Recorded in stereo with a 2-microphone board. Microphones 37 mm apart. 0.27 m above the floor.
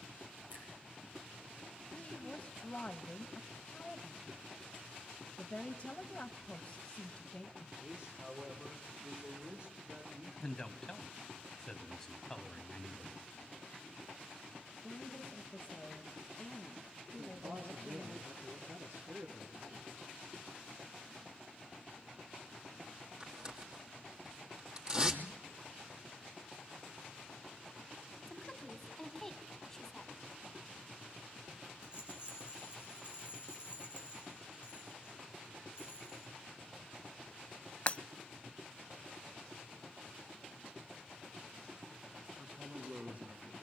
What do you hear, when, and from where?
0.5 s a finger snap: 55° right (ahead or behind), 8 m
1.9 s a woman speaking: 30° left (ahead or behind), 1.4 m
7.8 s a man speaking: 30° right (ahead or behind), 6.5 m
10.4 s a man speaking: 10° left (ahead or behind), 1.8 m
14.8 s a woman speaking: 20° left (ahead or behind), 4.5 m
17.2 s a man speaking: 60° right (ahead or behind), 3.5 m
23.2 s tearing paper: 20° right (ahead or behind), 2.5 m
28.3 s a woman speaking: 15° left (ahead or behind), 2.0 m
31.8 s a rattle: 30° right (ahead or behind), 7 m
37.9 s breaking glass: 35° left (ahead or behind), 0.6 m
42.4 s a man speaking: 40° right (ahead or behind), 3 m